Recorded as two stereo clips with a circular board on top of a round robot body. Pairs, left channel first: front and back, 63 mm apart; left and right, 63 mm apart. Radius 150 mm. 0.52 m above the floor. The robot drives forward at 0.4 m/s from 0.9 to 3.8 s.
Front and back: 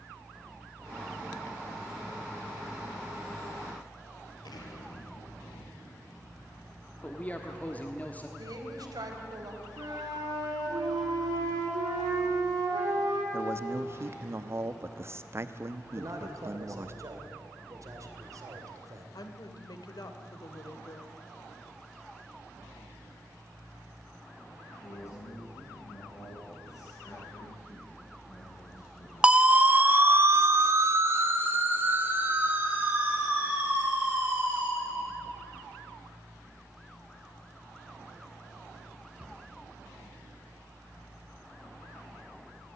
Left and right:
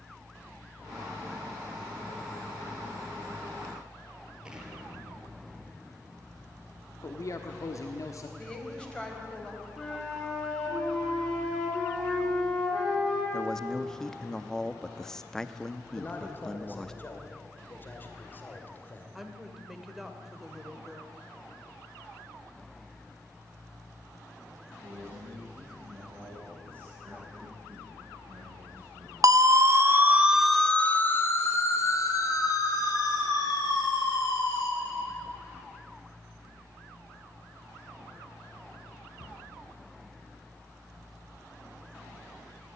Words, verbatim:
But we are proposing no substitute. There was no heat in the hall but the stifling heat of unwashed. Which I should be sorry to offend. I'm going to make it up for the little girl.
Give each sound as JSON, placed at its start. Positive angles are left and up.
{"t": 4.5, "sound": "an explosion", "azimuth_deg": -10, "distance_m": 3.0}
{"t": 7.0, "sound": "a man speaking", "azimuth_deg": 65, "distance_m": 1.4}
{"t": 8.4, "sound": "a woman speaking", "azimuth_deg": 165, "distance_m": 4.5}
{"t": 9.8, "sound": "a flute", "azimuth_deg": 160, "distance_m": 8.5}
{"t": 13.3, "sound": "a man speaking", "azimuth_deg": 170, "distance_m": 1.1}
{"t": 15.9, "sound": "a man speaking", "azimuth_deg": 150, "distance_m": 3.0}
{"t": 19.1, "sound": "a woman speaking", "azimuth_deg": -5, "distance_m": 2.5}
{"t": 24.8, "sound": "a man speaking", "azimuth_deg": -35, "distance_m": 8.0}
{"t": 29.2, "sound": "a siren", "azimuth_deg": -110, "distance_m": 2.5}
{"t": 39.2, "sound": "a cupboard door", "azimuth_deg": 110, "distance_m": 3.5}